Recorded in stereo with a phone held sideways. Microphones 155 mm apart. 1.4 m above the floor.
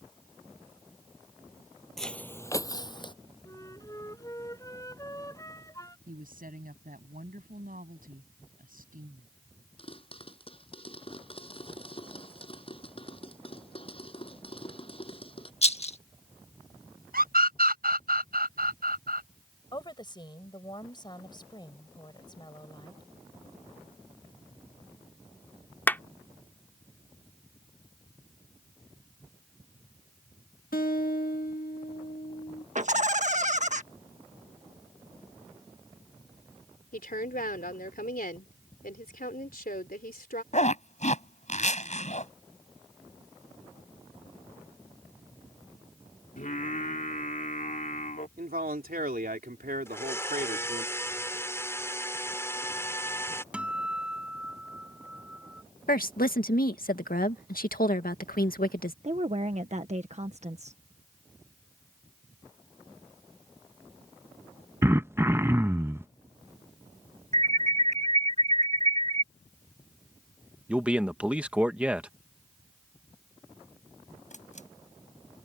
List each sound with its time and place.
2.0 s footsteps: centre (ahead or behind); by 3.1 s 35° left (ahead or behind)
3.5 s a flute: 20° left (ahead or behind)
6.1 s a woman speaking: 70° right (ahead or behind)
9.8 s a pop: 40° left (ahead or behind)
15.6 s a rattle: 45° left (ahead or behind)
17.1 s a scream: 90° right
19.7 s a woman speaking: 30° left (ahead or behind)
25.9 s a clap: 15° left (ahead or behind)
30.7 s a guitar: 75° left (ahead or behind)
32.8 s laughter: 55° right (ahead or behind)
36.9 s a woman speaking: 80° left
40.5 s a zipper: 55° left (ahead or behind)
46.4 s singing: 65° left (ahead or behind)
48.4 s a man speaking: 85° right
49.9 s a blender: 15° left (ahead or behind)
53.5 s a guitar: 5° right (ahead or behind)
55.9 s a woman speaking: 80° left
59.0 s a woman speaking: 50° right (ahead or behind)
64.8 s throat clearing: 15° right (ahead or behind)
67.3 s an alarm: 50° right (ahead or behind)
70.7 s a man speaking: 10° right (ahead or behind)
74.3 s a camera shutter: 55° left (ahead or behind)